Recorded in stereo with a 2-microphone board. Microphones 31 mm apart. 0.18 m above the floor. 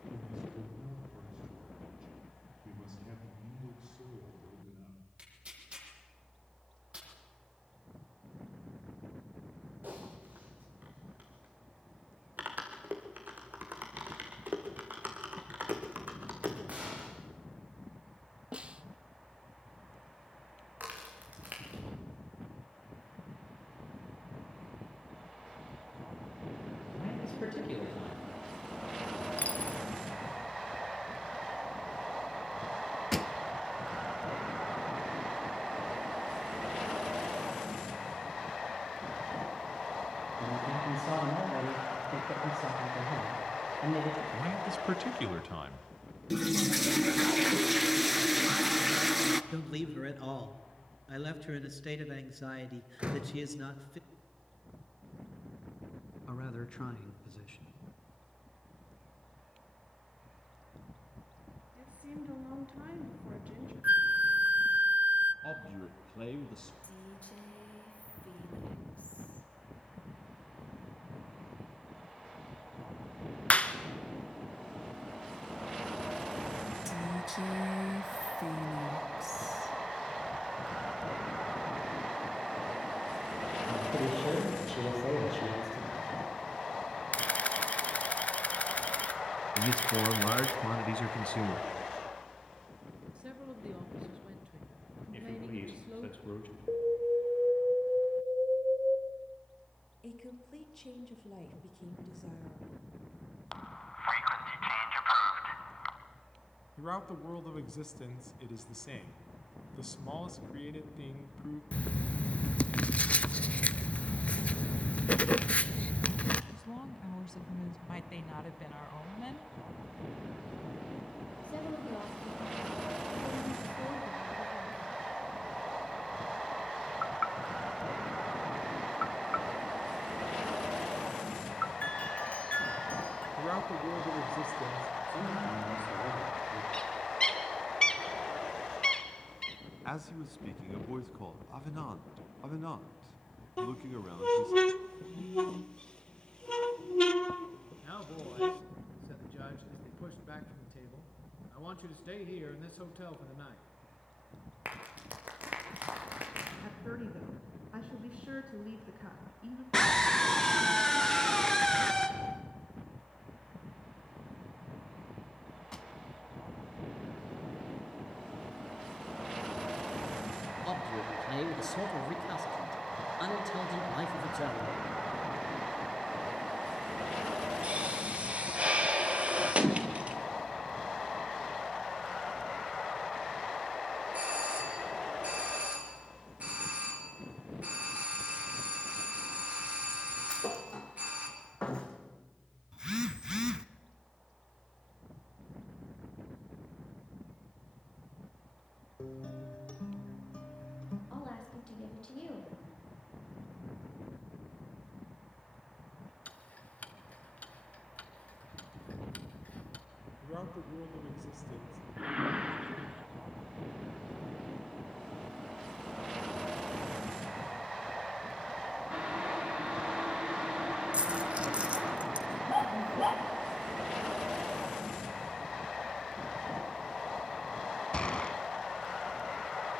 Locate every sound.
0.1 s a man speaking: 35° right (ahead or behind), 8.5 m
5.2 s tearing paper: 40° right (ahead or behind), 8 m
9.8 s typing on a keyboard: 85° right, 3.5 m
16.7 s a gunshot: 65° right (ahead or behind), 9 m
18.5 s a snare drum: 40° right (ahead or behind), 0.9 m
20.8 s a crack: 85° right, 6.5 m
26.9 s a man speaking: 25° left (ahead or behind), 4.5 m
29.4 s a dropped coin: 70° left (ahead or behind), 1.6 m
33.1 s a pop: 5° left (ahead or behind), 0.7 m
40.4 s a man speaking: 10° right (ahead or behind), 4.5 m
44.3 s a man speaking: 15° right (ahead or behind), 1.1 m
46.3 s a toilet flushing: 5° right (ahead or behind), 0.9 m
49.5 s a man speaking: 5° right (ahead or behind), 2.0 m
53.0 s a door slam: 40° right (ahead or behind), 2.5 m
56.3 s a man speaking: 30° left (ahead or behind), 1.4 m
61.8 s a woman speaking: 55° right (ahead or behind), 3 m
63.8 s a flute: 80° right, 0.7 m
65.4 s a man speaking: 20° left (ahead or behind), 1.3 m
66.8 s a woman speaking: 50° left (ahead or behind), 5 m
73.5 s a clap: 50° left (ahead or behind), 1.5 m
76.8 s a woman speaking: 10° right (ahead or behind), 1.3 m
83.7 s a man speaking: centre (ahead or behind), 5.5 m
87.1 s a camera shutter: 55° left (ahead or behind), 1.0 m
89.5 s a man speaking: 40° left (ahead or behind), 1.4 m
93.2 s a woman speaking: 40° right (ahead or behind), 2.5 m
95.1 s a man speaking: 55° left (ahead or behind), 4.5 m
96.7 s an alarm: 30° right (ahead or behind), 4 m
100.0 s a woman speaking: 10° left (ahead or behind), 3.5 m
103.5 s a man speaking: 20° left (ahead or behind), 1.7 m
106.8 s a man speaking: 15° left (ahead or behind), 1.5 m
111.7 s writing: 55° left (ahead or behind), 0.7 m
116.5 s a woman speaking: 20° left (ahead or behind), 1.0 m
117.9 s a woman speaking: 20° left (ahead or behind), 1.0 m
121.4 s a woman speaking: 45° left (ahead or behind), 7.5 m
127.0 s knocking: 30° left (ahead or behind), 1.4 m
131.8 s a doorbell: 55° left (ahead or behind), 2.5 m
133.4 s a man speaking: 40° left (ahead or behind), 2 m
135.1 s a man speaking: 75° left (ahead or behind), 5.5 m
136.7 s a bird: 30° left (ahead or behind), 1.7 m
139.8 s a man speaking: 5° right (ahead or behind), 1.2 m
143.6 s a squeak: 35° left (ahead or behind), 0.5 m
147.8 s a man speaking: 55° left (ahead or behind), 1.7 m
154.7 s a clap: 70° right (ahead or behind), 3.5 m
156.6 s a woman speaking: 45° right (ahead or behind), 2 m
159.7 s a scream: 15° left (ahead or behind), 3 m
165.7 s a pop: 15° left (ahead or behind), 1.5 m
170.7 s a man speaking: 10° left (ahead or behind), 3 m
177.6 s a pop: 50° right (ahead or behind), 2.5 m
184.1 s a doorbell: 55° right (ahead or behind), 4.5 m
190.3 s a thud: 35° left (ahead or behind), 4 m
192.7 s a phone buzzing: 25° right (ahead or behind), 0.7 m
199.0 s a guitar: 45° left (ahead or behind), 3.5 m
201.1 s a woman speaking: 30° left (ahead or behind), 6 m
206.2 s ticking: 55° left (ahead or behind), 1.1 m
210.2 s a man speaking: 5° right (ahead or behind), 3.5 m
212.0 s a whoosh: 35° right (ahead or behind), 1.0 m
218.9 s boiling: 50° right (ahead or behind), 9 m
220.9 s a dropped coin: 45° right (ahead or behind), 1.4 m
222.3 s a dog barking: 25° right (ahead or behind), 3 m
227.9 s a gunshot: 35° left (ahead or behind), 0.8 m